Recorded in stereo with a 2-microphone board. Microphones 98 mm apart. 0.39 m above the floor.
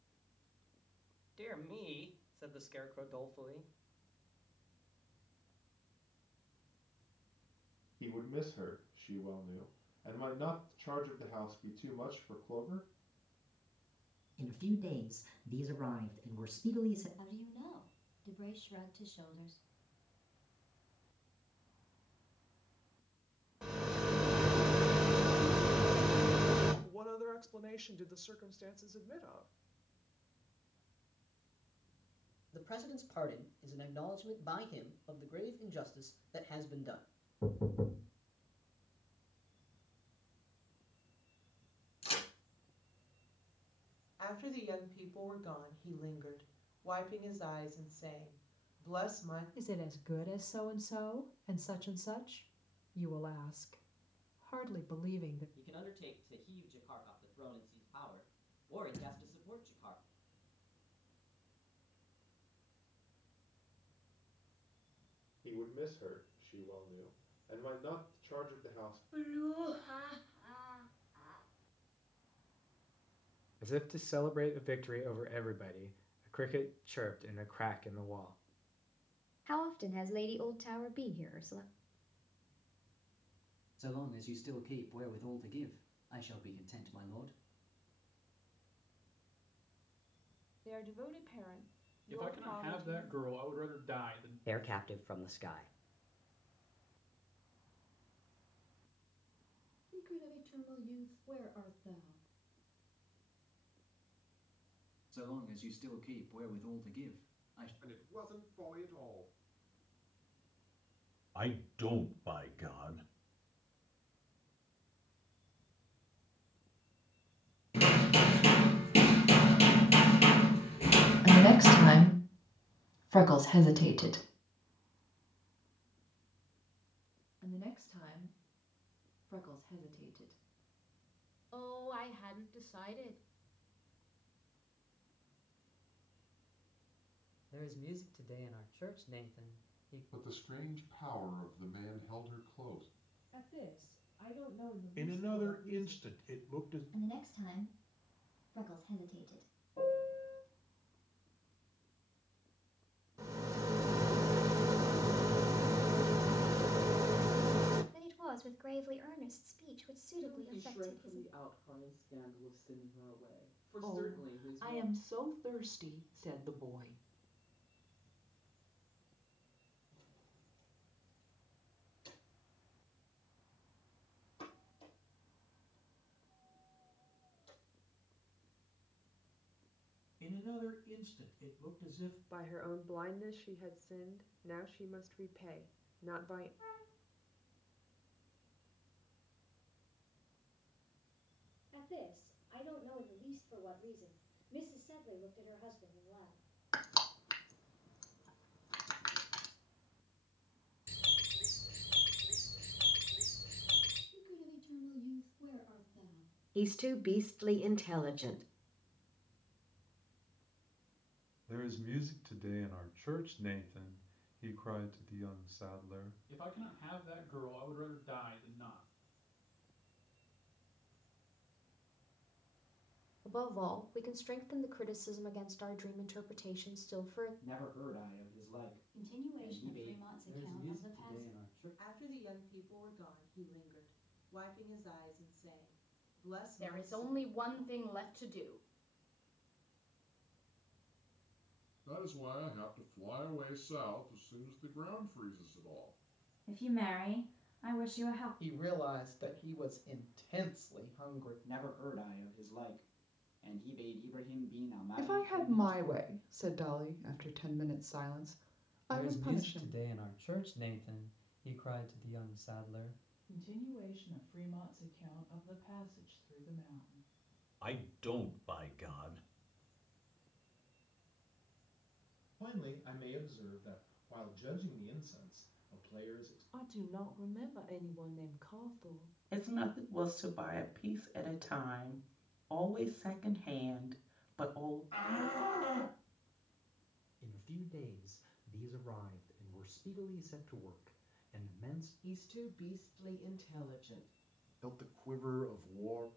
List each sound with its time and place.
1.4 s a man speaking: 5° right (ahead or behind), 1.3 m
8.0 s a man speaking: 50° left (ahead or behind), 6 m
14.4 s a man speaking: 20° right (ahead or behind), 3 m
17.2 s a woman speaking: 70° left (ahead or behind), 2 m
23.6 s a rattle: 5° right (ahead or behind), 1.5 m
26.8 s a woman speaking: centre (ahead or behind), 0.8 m
32.5 s a man speaking: 30° left (ahead or behind), 1.6 m
37.4 s knocking: 20° left (ahead or behind), 0.7 m
42.0 s a crack: 75° left (ahead or behind), 3.5 m
44.2 s a woman speaking: 50° left (ahead or behind), 1.7 m
49.5 s a woman speaking: 40° left (ahead or behind), 1.0 m
55.6 s a man speaking: 70° left (ahead or behind), 3 m
58.9 s a thud: 75° left (ahead or behind), 3.5 m
65.4 s a man speaking: 55° left (ahead or behind), 6 m
69.1 s laughter: 5° right (ahead or behind), 2.5 m
73.6 s a man speaking: 10° left (ahead or behind), 0.8 m
79.5 s a woman speaking: 15° left (ahead or behind), 0.8 m
83.8 s a man speaking: 30° left (ahead or behind), 2.5 m
90.7 s a woman speaking: 5° left (ahead or behind), 1.2 m
92.1 s a man speaking: 30° right (ahead or behind), 1.2 m
94.5 s a man speaking: 20° left (ahead or behind), 0.8 m
99.9 s a woman speaking: 15° left (ahead or behind), 1.3 m
105.1 s a man speaking: 5° left (ahead or behind), 3 m
107.8 s a man speaking: 20° right (ahead or behind), 3 m
111.3 s a man speaking: 25° right (ahead or behind), 1.9 m
117.7 s hammering: 85° left, 2.5 m
121.2 s a woman speaking: 35° left (ahead or behind), 2.5 m
127.4 s a woman speaking: 25° left (ahead or behind), 3 m
131.5 s a woman speaking: 15° left (ahead or behind), 1.2 m
137.5 s a man speaking: 35° left (ahead or behind), 1.2 m
140.1 s a man speaking: 65° left (ahead or behind), 3 m
143.3 s a woman speaking: 60° left (ahead or behind), 5 m
145.0 s a man speaking: 20° left (ahead or behind), 1.4 m
146.9 s a woman speaking: 55° left (ahead or behind), 5.5 m
149.8 s a piano: 75° left (ahead or behind), 1.4 m
153.2 s a rattle: 35° right (ahead or behind), 0.8 m
157.9 s a woman speaking: centre (ahead or behind), 1.4 m
160.2 s a woman speaking: 40° left (ahead or behind), 4 m
163.8 s a woman speaking: 30° right (ahead or behind), 1.1 m
169.9 s keys jangling: 50° left (ahead or behind), 5 m
174.4 s a pop: 65° left (ahead or behind), 3.5 m
180.2 s a man speaking: 25° left (ahead or behind), 4 m
182.3 s a woman speaking: centre (ahead or behind), 0.9 m
186.6 s a flute: 55° left (ahead or behind), 6.5 m
191.7 s a woman speaking: 55° left (ahead or behind), 6 m
196.7 s crushing: 40° left (ahead or behind), 0.9 m
200.9 s a bird: 25° right (ahead or behind), 1.4 m
204.1 s a woman speaking: 55° left (ahead or behind), 6 m
206.6 s a woman speaking: 15° right (ahead or behind), 0.8 m
211.5 s a man speaking: 20° right (ahead or behind), 1.5 m
216.3 s a man speaking: 60° left (ahead or behind), 2.5 m
223.2 s a woman speaking: 30° left (ahead or behind), 1.1 m
227.4 s a man speaking: 60° left (ahead or behind), 4 m
228.9 s a woman speaking: 60° left (ahead or behind), 3 m
230.3 s a man speaking: 70° left (ahead or behind), 4 m
231.8 s a woman speaking: 50° left (ahead or behind), 5 m
236.6 s a woman speaking: 20° left (ahead or behind), 1.7 m
241.9 s a man speaking: 70° left (ahead or behind), 3.5 m
246.5 s a woman speaking: 10° left (ahead or behind), 2 m
248.4 s a woman speaking: 55° left (ahead or behind), 1.7 m
251.4 s a man speaking: 55° left (ahead or behind), 2.5 m
255.0 s a woman speaking: 40° right (ahead or behind), 1.1 m
258.9 s a man speaking: 60° left (ahead or behind), 1.6 m
263.3 s a woman speaking: 45° left (ahead or behind), 1.8 m
267.6 s a man speaking: 5° right (ahead or behind), 1.4 m
272.4 s a man speaking: 50° left (ahead or behind), 6 m
276.5 s a woman speaking: 10° right (ahead or behind), 1.3 m
279.3 s a woman speaking: 15° right (ahead or behind), 1.8 m
284.9 s a shout: 75° left (ahead or behind), 3.5 m
287.2 s a man speaking: 20° left (ahead or behind), 1.2 m
292.0 s a woman speaking: 65° left (ahead or behind), 2 m
294.6 s a man speaking: 15° right (ahead or behind), 1.5 m